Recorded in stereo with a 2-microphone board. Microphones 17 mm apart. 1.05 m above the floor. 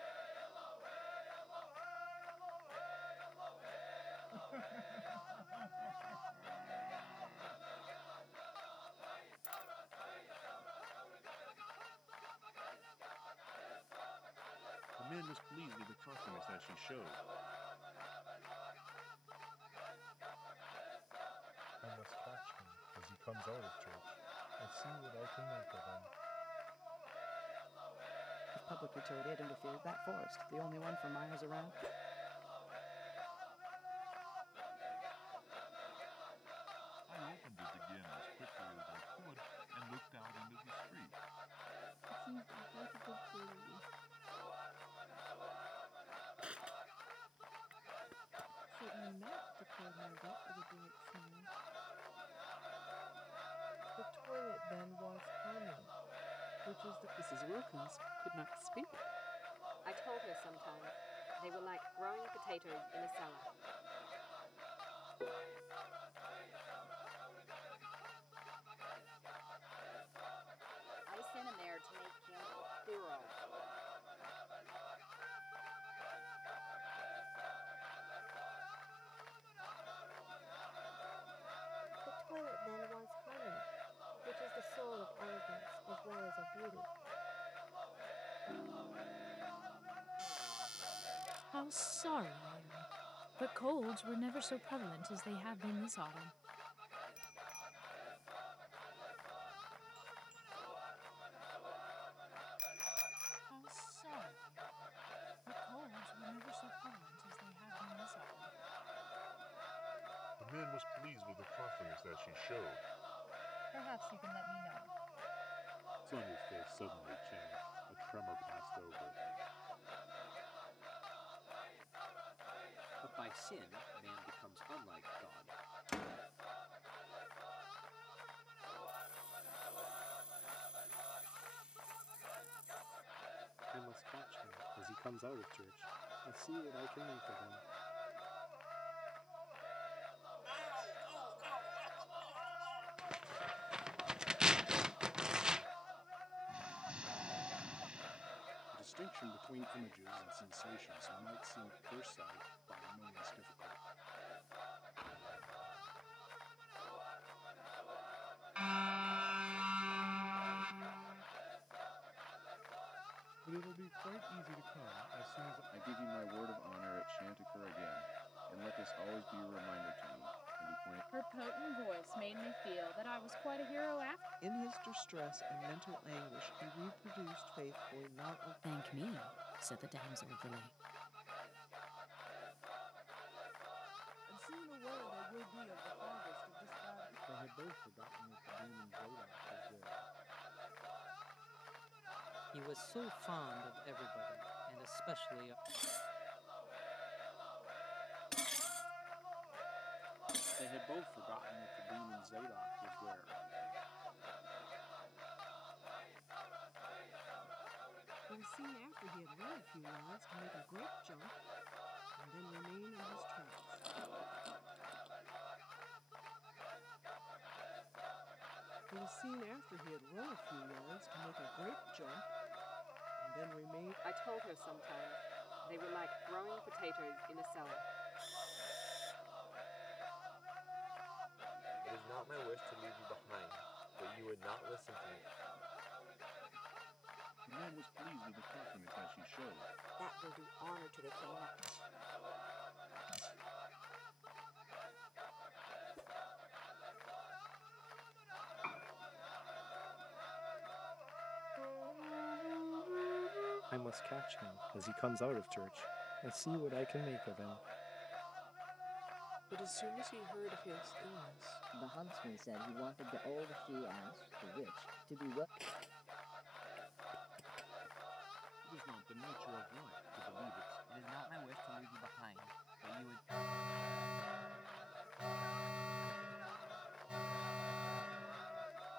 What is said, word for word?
The man was pleased with the confidence that she showed. I must catch him as he comes out of church and see what I can make of him. The public utility had interfered. That forest, the only one for miles around. I opened it again as quickly as I could and looked out into the street. It seems to be a good tree. Certainly not the cold made up with a bright smile. The toilet then was humming, which is the... Missus Wilkins could not speak. I told her sometime they were like growing potatoes in a cellar. I sent him there to make him thorough. The toilet then was harmony, which is the soul of elegance as well as of beauty. How sorry I am, but colds were never so prevalent as they have been this autumn. How sorry, but colds were never so prevalent as they have been this autumn. The man was pleased with the confidence that she showed. Perhaps you can let me know. Sonia's face suddenly changed. A tremor passed over. But by sin, man becomes unlike God. I must catch him as he comes out of church and see what I can make of him. The distinction between images and sensations might seem at first sight by no means difficult. But it'll be quite easy to come as soon as I... I give you my word of honor it shan't occur again, and let this always be a reminder to me. And be pointed... Her potent voice made me feel that I was quite a hero after... In his distress and mental anguish, he reproduced faithfully not of... Thank me, said the damsel of the lake. And soon a word there will be of the harvest of this land. They had both forgotten that the demon Zodiac was there. He was so fond of everybody, and especially of... They had both forgotten that the demon Zadok was there. It was soon after he had run a few yards to make a great jump, and then remain in his tracks. It was seen after he had run a few yards to make a great jump, and then remain... I told her sometime they were like growing potatoes in a cellar. It is not my wish to leave you behind, but you would not listen to me. The man was pleased with the confidence that she showed. That will do honor to the king. I must catch him as he comes out of church and see what I can make of him. But as soon as he heard of his illness, the huntsman said he wanted the old she-ass, the witch, to be well. It is not the nature of life to believe it. It is not my wish to leave you behind, but you would...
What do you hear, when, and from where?
4.3 s laughter: 60° right (ahead or behind); by 7.6 s 85° right
9.4 s a dropped coin: 70° right (ahead or behind)
15.0 s a man speaking: 35° right (ahead or behind)
21.8 s a man speaking: 75° right (ahead or behind)
28.6 s a man speaking: 15° left (ahead or behind)
31.8 s a whoosh: 50° right (ahead or behind)
37.1 s a man speaking: 70° right (ahead or behind)
42.1 s a woman speaking: 20° right (ahead or behind)
46.4 s crushing: 80° right
48.7 s a woman speaking: 55° right (ahead or behind)
54.0 s a woman speaking: 65° right (ahead or behind)
57.2 s a woman speaking: 20° right (ahead or behind)
59.9 s a woman speaking: 85° right
65.2 s a piano: 50° right (ahead or behind)
71.1 s a woman speaking: 75° right (ahead or behind)
75.2 s a flute: 40° right (ahead or behind)
82.1 s a woman speaking: 25° right (ahead or behind)
88.5 s a piano: 45° right (ahead or behind)
90.2 s a cupboard door: 45° right (ahead or behind)
91.5 s a woman speaking: 30° right (ahead or behind)
97.2 s a bicycle bell: 65° right (ahead or behind)
103.5 s a woman speaking: 10° right (ahead or behind)
110.4 s a man speaking: 60° right (ahead or behind)
113.7 s a woman speaking: 75° right (ahead or behind)
116.1 s a man speaking: 10° left (ahead or behind)
123.0 s a man speaking: 15° right (ahead or behind)
125.9 s a door slam: 20° left (ahead or behind)
128.9 s keys jangling: 70° right (ahead or behind)
133.7 s a man speaking: 55° right (ahead or behind)
140.4 s a shout: 40° right (ahead or behind)
143.0 s tearing paper: 45° right (ahead or behind)
146.5 s an explosion: 80° right
148.7 s a man speaking: 10° left (ahead or behind)
155.0 s an explosion: 15° left (ahead or behind)
158.6 s a car horn: 75° right (ahead or behind)
163.4 s a man speaking: 10° right (ahead or behind)
165.7 s a man speaking: 65° right (ahead or behind)
171.1 s a woman speaking: 15° left (ahead or behind)
174.4 s a woman speaking: 70° right (ahead or behind)
178.6 s a woman speaking: 10° right (ahead or behind)
184.3 s a woman speaking: 15° left (ahead or behind)
187.3 s a man speaking: 30° right (ahead or behind)
192.5 s a man speaking: 15° left (ahead or behind)
195.7 s dishes clattering: 25° left (ahead or behind)
200.6 s a man speaking: 25° right (ahead or behind)
208.3 s a woman speaking: 20° right (ahead or behind)
213.5 s a rattle: 60° right (ahead or behind)
218.9 s a woman speaking: 30° right (ahead or behind)
224.0 s a woman speaking: 80° right
228.2 s a drill: 15° right (ahead or behind)
231.8 s a man speaking: centre (ahead or behind)
237.5 s a man speaking: 70° right (ahead or behind)
240.0 s a woman speaking: 10° right (ahead or behind)
241.6 s dripping: 60° right (ahead or behind)
246.0 s a whoosh: 25° right (ahead or behind)
248.6 s a piano: centre (ahead or behind)
251.6 s a flute: 85° right
253.7 s a man speaking: 20° right (ahead or behind)
259.5 s a woman speaking: 10° left (ahead or behind)
261.7 s a man speaking: 5° left (ahead or behind)
265.6 s crushing: 30° right (ahead or behind)
268.6 s a man speaking: 65° right (ahead or behind)
270.9 s a man speaking: 35° right (ahead or behind)
273.3 s an alarm: 85° right